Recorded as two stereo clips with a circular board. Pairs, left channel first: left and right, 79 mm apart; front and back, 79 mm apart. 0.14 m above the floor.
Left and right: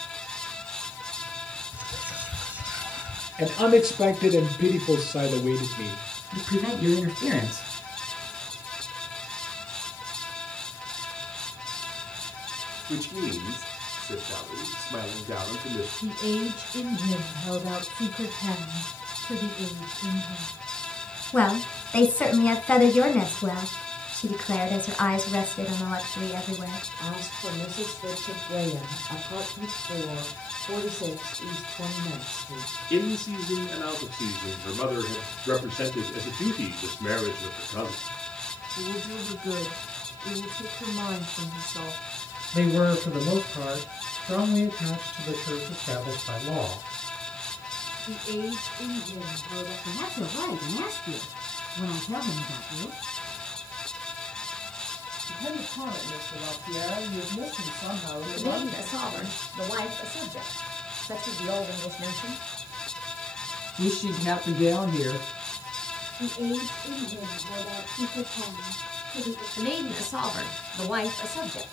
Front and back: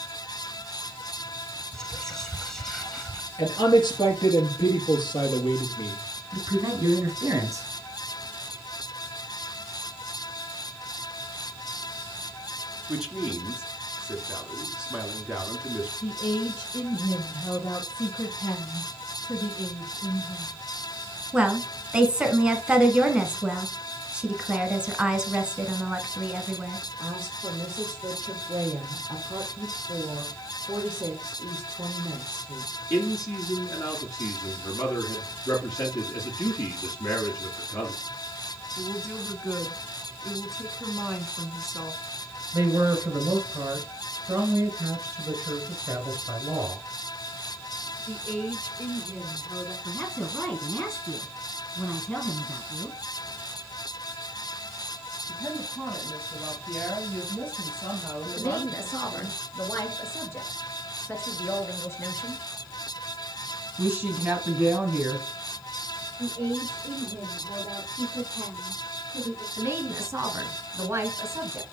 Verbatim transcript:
An unexpected and pitiful sight awaited me. To prevent your interference. Which means, said Valerie, smiling down into Miss... The age in him held out secret hands to the age in her. Well, they certainly have feathered your nest well, she declared as her eyes rested on the luxury everywhere. As for Missus Fitchett Graham, apartment four, forty-six East twenty-ninth Street. In season and out of season, her mother had represented as a duty this marriage with her cousin. It will do her good. It will take her mind from herself. They were, for the most part, strongly attached to the church established by law. The age in him held up. Perhaps he'll write and ask you when I tell him about you. Depend upon it, Mister Lapierre, you have missed him somehow. The maiden a sovereign, the wife a subject. Such was the old English notion. Wish she'd happen down here. The age in him held out secret hands. The maiden a sovereign, the wife a subject.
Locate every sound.
1.7 s whispering: 75° right, 1.1 m
3.4 s a man speaking: 10° right, 2 m
6.3 s a man speaking: 160° right, 2 m
12.9 s a man speaking: 105° right, 2 m
16.0 s a woman speaking: 20° right, 2 m
21.3 s a woman speaking: 125° left, 1.2 m
27.0 s a woman speaking: 130° right, 4.5 m
32.9 s a man speaking: 10° left, 2 m
38.8 s a woman speaking: 90° right, 1.3 m
42.5 s a man speaking: 145° right, 2.5 m
48.1 s a woman speaking: 60° left, 1.1 m
49.9 s a woman speaking: 70° left, 1.7 m
55.3 s a woman speaking: 65° right, 3 m
58.4 s a woman speaking: 50° right, 1.9 m
63.8 s a woman speaking: 160° left, 1.6 m
66.2 s a woman speaking: 130° right, 2.5 m
69.6 s a woman speaking: 175° right, 1.6 m